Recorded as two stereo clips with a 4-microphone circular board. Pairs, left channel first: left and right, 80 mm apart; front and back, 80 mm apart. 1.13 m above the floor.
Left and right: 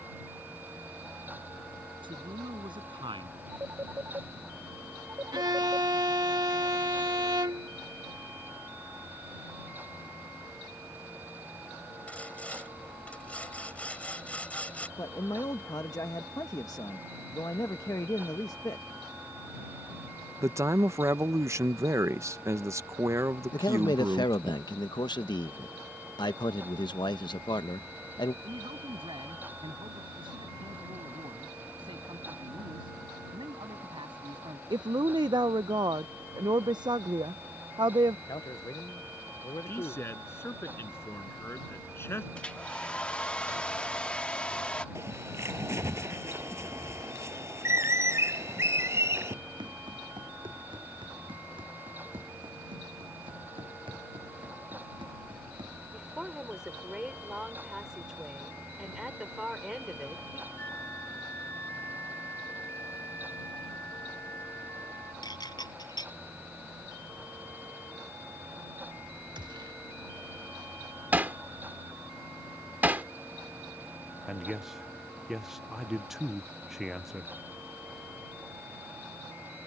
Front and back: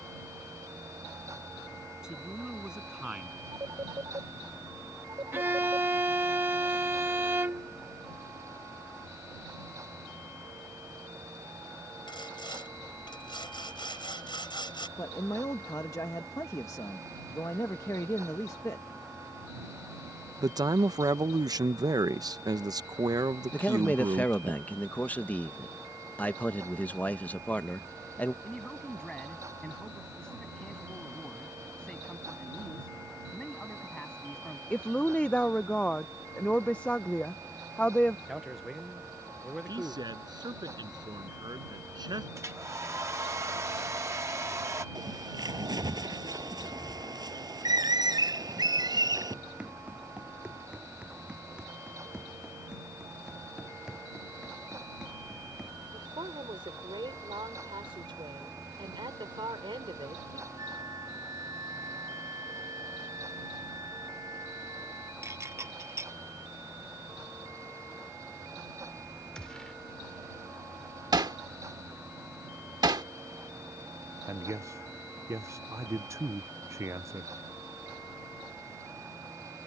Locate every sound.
2.0 s a man speaking: 100° right
3.5 s a phone ringing: 145° right
5.3 s a violin: 120° right
12.1 s sawing: 15° left
15.0 s a man speaking: 45° left
20.4 s a man speaking: 145° right
23.5 s a man speaking: 70° left
28.4 s a man speaking: 80° right
34.7 s a woman speaking: 75° right
38.3 s a man speaking: 90° left
39.7 s a man speaking: 150° left
42.4 s a hair dryer: 160° left
45.0 s a bird: 145° right
49.3 s running footsteps: 105° right; by 55.7 s 95° right
55.9 s a woman speaking: 170° right
60.6 s a flute: 150° left
65.2 s dishes clattering: 125° left
69.3 s a gunshot: 80° right
71.1 s hammering: 155° right
74.3 s a man speaking: 175° right